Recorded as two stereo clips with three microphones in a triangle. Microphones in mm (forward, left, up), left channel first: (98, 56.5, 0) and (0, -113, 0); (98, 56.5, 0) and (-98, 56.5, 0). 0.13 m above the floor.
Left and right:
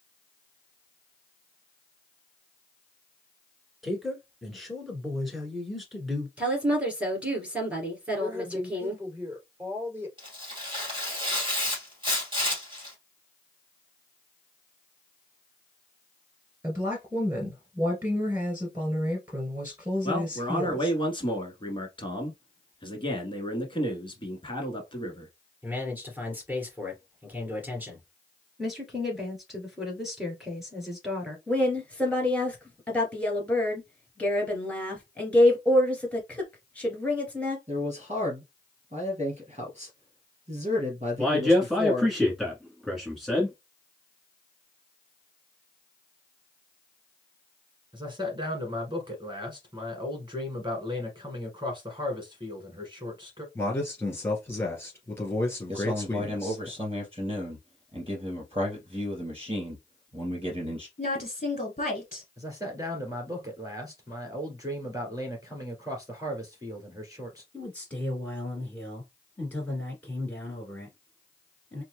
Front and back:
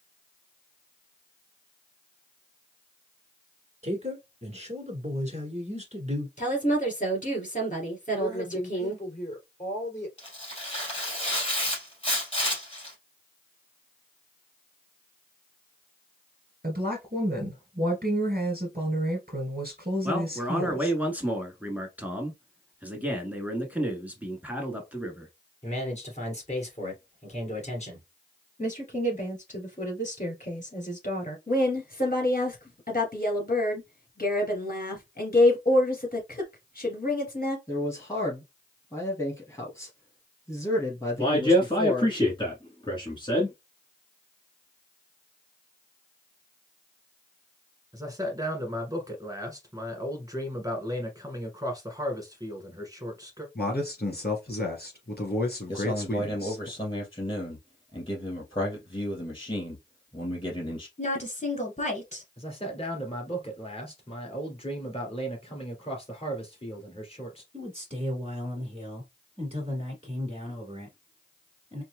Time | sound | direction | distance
3.8 | a man speaking | 150° left | 1.5 m
6.4 | a woman speaking | 35° right | 2.5 m
8.2 | a woman speaking | 40° right | 3 m
10.2 | tearing paper | 60° right | 2.5 m
16.6 | a woman speaking | 170° left | 1.9 m
20.0 | a man speaking | 105° left | 1.3 m
25.6 | a man speaking | 40° right | 2.5 m
28.6 | a woman speaking | 30° right | 2 m
31.5 | a woman speaking | 20° right | 2 m
37.7 | a man speaking | 70° right | 2.0 m
41.2 | a man speaking | 30° right | 1.3 m
47.9 | a man speaking | 140° right | 1.3 m
53.5 | a man speaking | 15° right | 2.5 m
55.7 | a man speaking | 60° right | 3 m
61.0 | a woman speaking | 35° left | 1.4 m
62.4 | a man speaking | 50° right | 2 m
67.5 | a man speaking | 140° left | 1.6 m